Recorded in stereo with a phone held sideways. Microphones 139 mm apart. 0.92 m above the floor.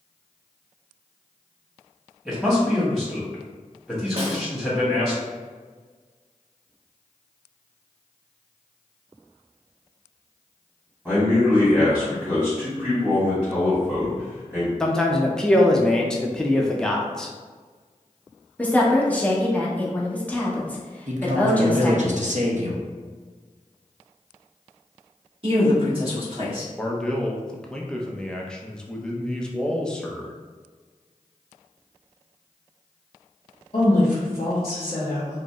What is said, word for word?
It must be understood that these questions have been asked. I merely ask because two people on the telephone and sometimes an appeal is made to the pity of the gods. For supper, the Shaggy Man ate one of his tablets. He'd come to the villages to save you. Here the princess was placed. Bardil, the plaintiff in the action, is within these walls, sir. Only for faults, said Alan.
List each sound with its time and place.
2.2 s a man speaking: centre (ahead or behind), 1.6 m
4.2 s a snare drum: 45° right (ahead or behind), 0.9 m
11.1 s a man speaking: 5° left (ahead or behind), 1.6 m
14.8 s a man speaking: 5° left (ahead or behind), 0.5 m
18.6 s a woman speaking: 10° left (ahead or behind), 1.1 m
21.1 s a man speaking: 60° right (ahead or behind), 0.8 m
25.4 s a man speaking: 40° right (ahead or behind), 1.5 m
26.8 s a man speaking: 5° left (ahead or behind), 0.6 m
33.7 s a woman speaking: 45° left (ahead or behind), 1.7 m